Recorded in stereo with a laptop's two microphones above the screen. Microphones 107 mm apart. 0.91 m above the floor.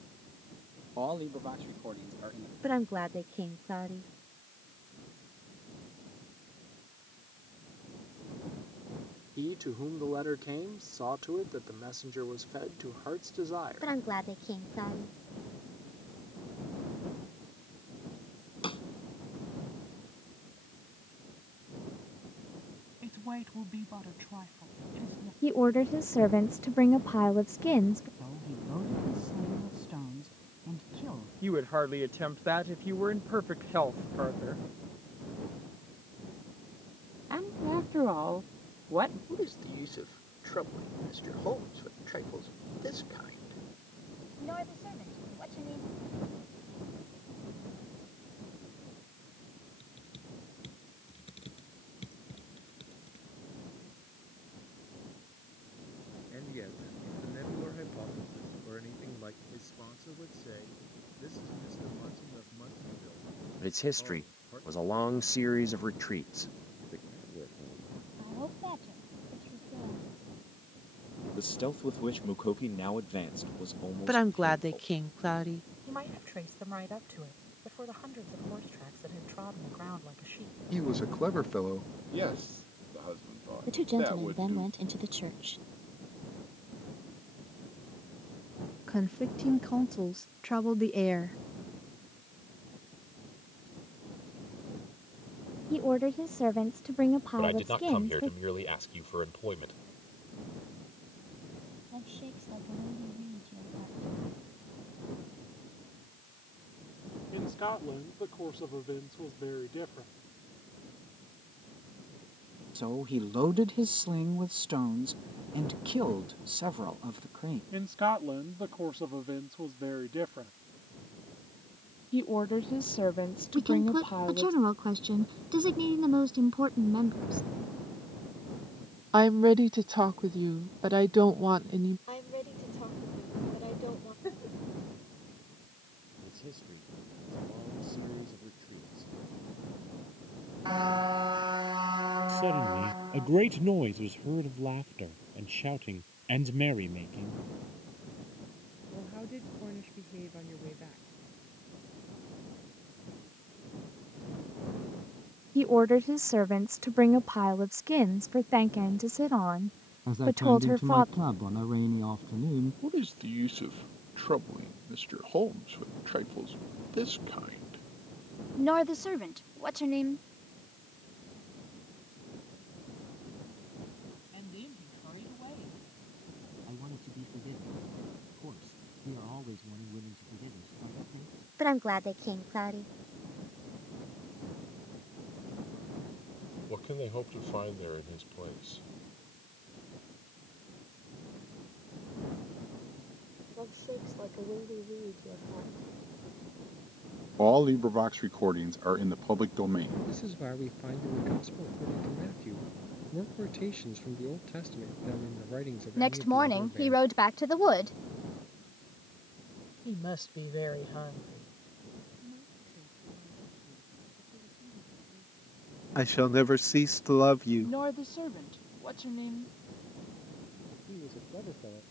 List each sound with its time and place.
1.0 s a man speaking: 45° right (ahead or behind); by 2.5 s 70° right (ahead or behind)
2.6 s a woman speaking: 20° right (ahead or behind)
9.4 s a man speaking: 40° right (ahead or behind)
13.8 s a woman speaking: 35° left (ahead or behind)
18.6 s a snare drum: 55° left (ahead or behind)
23.0 s a woman speaking: 20° right (ahead or behind)
25.4 s a woman speaking: 25° left (ahead or behind)
28.2 s a woman speaking: 10° right (ahead or behind)
31.4 s a woman speaking: 25° right (ahead or behind)
37.3 s a woman speaking: 35° right (ahead or behind)
39.3 s a man speaking: 40° left (ahead or behind)
44.4 s a woman speaking: 10° left (ahead or behind)
49.8 s typing on a keyboard: 70° left (ahead or behind)
56.3 s a man speaking: 25° left (ahead or behind)
59.5 s a man speaking: 35° left (ahead or behind)
63.6 s a man speaking: 30° left (ahead or behind)
66.9 s a man speaking: 25° left (ahead or behind)
68.2 s a woman speaking: 60° right (ahead or behind)
71.4 s a man speaking: 55° left (ahead or behind)
74.1 s a woman speaking: centre (ahead or behind)
75.9 s a woman speaking: 20° right (ahead or behind)
80.7 s a man speaking: 5° left (ahead or behind)
82.1 s a man speaking: 60° right (ahead or behind)
83.7 s a woman speaking: 70° right (ahead or behind)
88.9 s a woman speaking: 5° left (ahead or behind)
95.7 s a woman speaking: 5° left (ahead or behind)
97.4 s a man speaking: 80° left
101.9 s a woman speaking: 80° right
107.3 s a man speaking: 50° left (ahead or behind)
112.8 s a woman speaking: 50° right (ahead or behind)
117.7 s a man speaking: 45° right (ahead or behind)
122.1 s a woman speaking: 50° left (ahead or behind)
123.5 s a woman speaking: 45° right (ahead or behind)
129.1 s a woman speaking: 45° right (ahead or behind)
132.1 s a woman speaking: 80° left
134.2 s a giggle: 30° left (ahead or behind)
136.2 s a man speaking: 45° right (ahead or behind)
140.7 s a car horn: 45° right (ahead or behind)
142.3 s a man speaking: 90° right
148.9 s a woman speaking: centre (ahead or behind)
155.6 s a woman speaking: 25° right (ahead or behind)
160.1 s a man speaking: 45° right (ahead or behind)
162.8 s a man speaking: 65° right (ahead or behind)
168.6 s a woman speaking: centre (ahead or behind)
174.3 s a woman speaking: 65° left (ahead or behind)
176.7 s a man speaking: 70° right (ahead or behind)
181.6 s a woman speaking: 25° right (ahead or behind)
186.7 s a man speaking: 80° left
193.6 s a woman speaking: 35° right (ahead or behind)
197.4 s a man speaking: 40° right (ahead or behind)
200.1 s a man speaking: 10° left (ahead or behind)
206.0 s a woman speaking: 35° left (ahead or behind)
209.8 s a woman speaking: 45° left (ahead or behind)
212.2 s a woman speaking: 80° right
215.9 s a man speaking: 25° left (ahead or behind)
217.6 s a woman speaking: 50° left (ahead or behind)
220.9 s a man speaking: 60° left (ahead or behind)